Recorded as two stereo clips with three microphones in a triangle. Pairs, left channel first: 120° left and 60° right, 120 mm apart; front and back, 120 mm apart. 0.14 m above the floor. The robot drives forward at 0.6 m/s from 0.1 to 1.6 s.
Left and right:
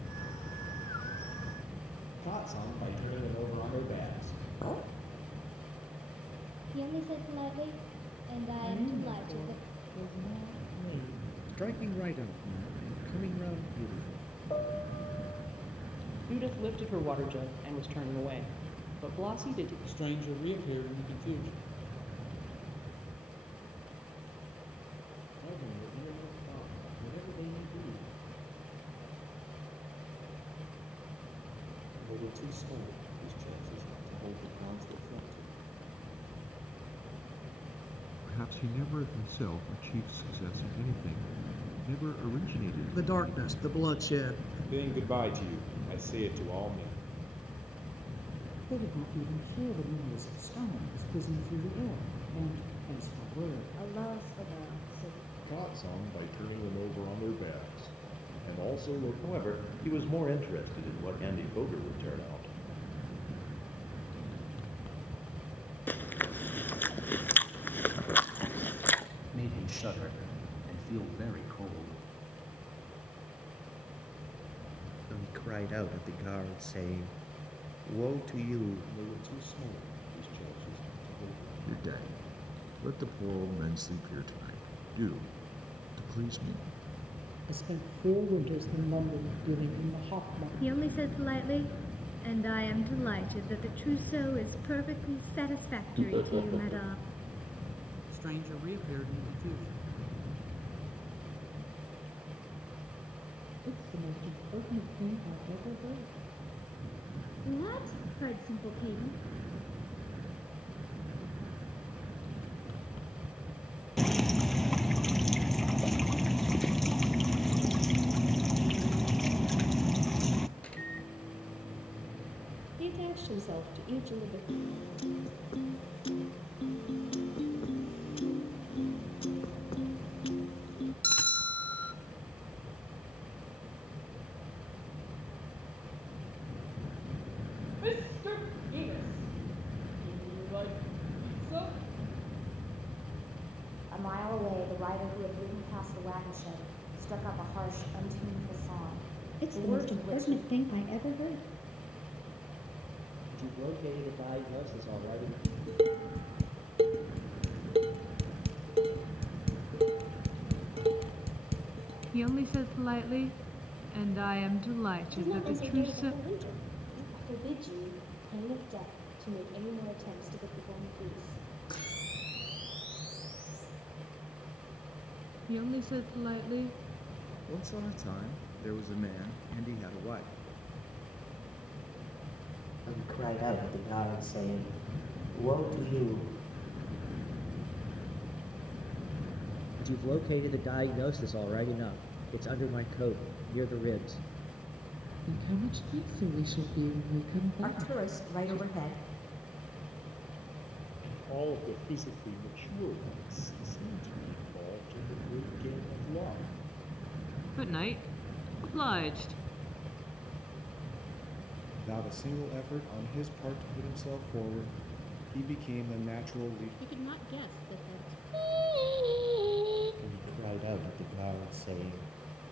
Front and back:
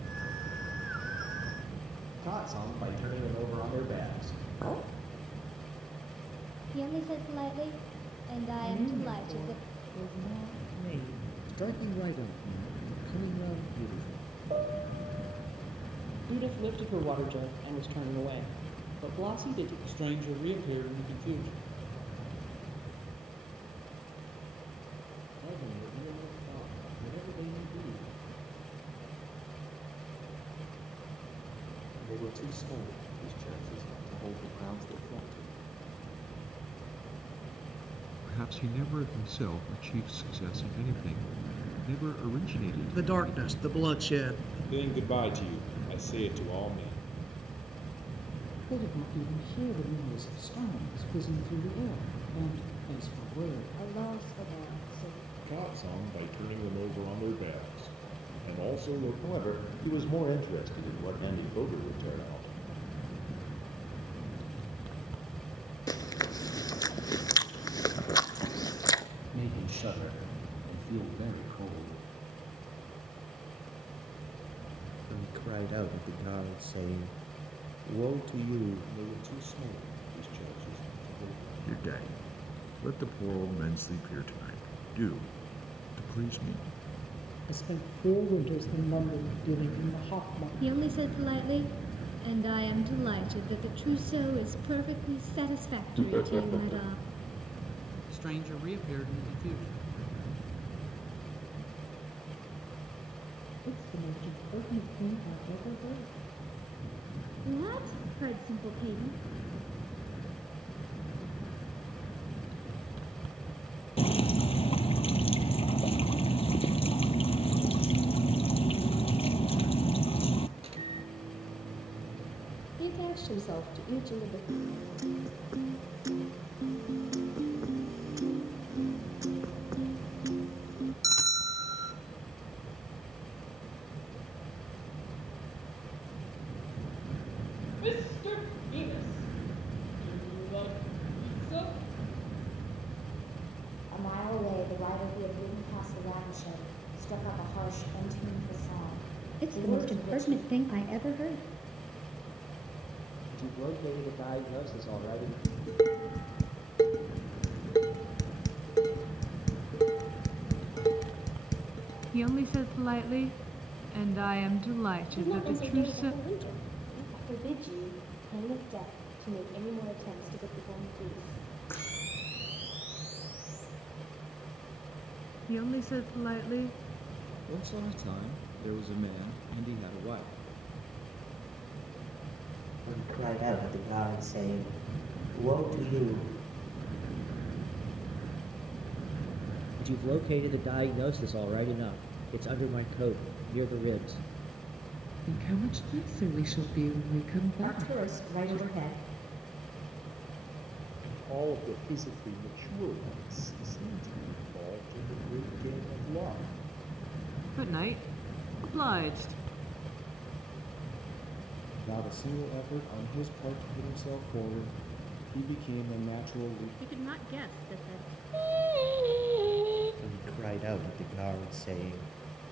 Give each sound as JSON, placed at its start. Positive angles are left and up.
{"t": 2.1, "sound": "a man speaking", "azimuth_deg": 125, "distance_m": 8.0}
{"t": 4.6, "sound": "a clink", "azimuth_deg": 75, "distance_m": 5.0}
{"t": 6.7, "sound": "a woman speaking", "azimuth_deg": -95, "distance_m": 5.0}
{"t": 8.6, "sound": "a woman speaking", "azimuth_deg": 75, "distance_m": 3.5}
{"t": 11.5, "sound": "a man speaking", "azimuth_deg": 45, "distance_m": 2.5}
{"t": 14.5, "sound": "a piano", "azimuth_deg": 165, "distance_m": 5.5}
{"t": 16.3, "sound": "a woman speaking", "azimuth_deg": -140, "distance_m": 4.0}
{"t": 19.8, "sound": "a man speaking", "azimuth_deg": 150, "distance_m": 3.5}
{"t": 25.4, "sound": "a man speaking", "azimuth_deg": 145, "distance_m": 3.0}
{"t": 32.0, "sound": "a man speaking", "azimuth_deg": -80, "distance_m": 6.5}
{"t": 38.2, "sound": "a man speaking", "azimuth_deg": 110, "distance_m": 1.1}
{"t": 42.9, "sound": "a man speaking", "azimuth_deg": 90, "distance_m": 1.2}
{"t": 44.7, "sound": "a man speaking", "azimuth_deg": 10, "distance_m": 4.0}
{"t": 48.7, "sound": "a woman speaking", "azimuth_deg": 50, "distance_m": 3.5}
{"t": 53.8, "sound": "a woman speaking", "azimuth_deg": 50, "distance_m": 5.0}
{"t": 55.4, "sound": "a man speaking", "azimuth_deg": 165, "distance_m": 2.5}
{"t": 59.2, "sound": "a man speaking", "azimuth_deg": 50, "distance_m": 4.0}
{"t": 65.9, "sound": "chewing", "azimuth_deg": 50, "distance_m": 0.6}
{"t": 69.3, "sound": "a man speaking", "azimuth_deg": -150, "distance_m": 6.5}
{"t": 75.1, "sound": "a man speaking", "azimuth_deg": -155, "distance_m": 2.5}
{"t": 78.8, "sound": "a man speaking", "azimuth_deg": 155, "distance_m": 4.0}
{"t": 81.7, "sound": "a man speaking", "azimuth_deg": -55, "distance_m": 1.7}
{"t": 87.5, "sound": "a woman speaking", "azimuth_deg": -30, "distance_m": 3.5}
{"t": 90.6, "sound": "a woman speaking", "azimuth_deg": -170, "distance_m": 2.0}
{"t": 96.0, "sound": "laughter", "azimuth_deg": -75, "distance_m": 1.7}
{"t": 98.1, "sound": "a man speaking", "azimuth_deg": -105, "distance_m": 1.5}
{"t": 103.7, "sound": "a woman speaking", "azimuth_deg": -10, "distance_m": 3.5}
{"t": 107.5, "sound": "a woman speaking", "azimuth_deg": 150, "distance_m": 1.5}
{"t": 114.0, "sound": "dripping", "azimuth_deg": 30, "distance_m": 1.0}
{"t": 120.6, "sound": "a microwave", "azimuth_deg": -160, "distance_m": 2.0}
{"t": 122.8, "sound": "a woman speaking", "azimuth_deg": -55, "distance_m": 5.5}
{"t": 124.5, "sound": "a piano", "azimuth_deg": 125, "distance_m": 0.8}
{"t": 131.0, "sound": "a bell", "azimuth_deg": 180, "distance_m": 1.4}
{"t": 137.8, "sound": "a shout", "azimuth_deg": 10, "distance_m": 6.0}
{"t": 143.9, "sound": "a woman speaking", "azimuth_deg": 10, "distance_m": 8.0}
{"t": 149.4, "sound": "a woman speaking", "azimuth_deg": 100, "distance_m": 4.0}
{"t": 153.3, "sound": "a man speaking", "azimuth_deg": -50, "distance_m": 5.5}
{"t": 155.4, "sound": "dishes clattering", "azimuth_deg": -50, "distance_m": 1.7}
{"t": 162.1, "sound": "a woman speaking", "azimuth_deg": -120, "distance_m": 1.2}
{"t": 165.1, "sound": "a woman speaking", "azimuth_deg": -40, "distance_m": 4.0}
{"t": 167.1, "sound": "a woman speaking", "azimuth_deg": -105, "distance_m": 6.5}
{"t": 171.7, "sound": "a camera shutter", "azimuth_deg": 70, "distance_m": 8.0}
{"t": 175.5, "sound": "a woman speaking", "azimuth_deg": -55, "distance_m": 1.3}
{"t": 177.5, "sound": "a man speaking", "azimuth_deg": 180, "distance_m": 1.9}
{"t": 182.9, "sound": "a man speaking", "azimuth_deg": 165, "distance_m": 8.5}
{"t": 189.8, "sound": "a man speaking", "azimuth_deg": 160, "distance_m": 1.9}
{"t": 195.3, "sound": "a woman speaking", "azimuth_deg": -100, "distance_m": 3.0}
{"t": 197.6, "sound": "a woman speaking", "azimuth_deg": 180, "distance_m": 7.0}
{"t": 201.0, "sound": "a man speaking", "azimuth_deg": 120, "distance_m": 3.0}
{"t": 207.6, "sound": "a woman speaking", "azimuth_deg": -170, "distance_m": 1.4}
{"t": 211.8, "sound": "a man speaking", "azimuth_deg": 35, "distance_m": 2.5}
{"t": 216.8, "sound": "a woman speaking", "azimuth_deg": 110, "distance_m": 1.7}
{"t": 218.3, "sound": "singing", "azimuth_deg": -105, "distance_m": 1.6}
{"t": 220.0, "sound": "a man speaking", "azimuth_deg": -85, "distance_m": 3.5}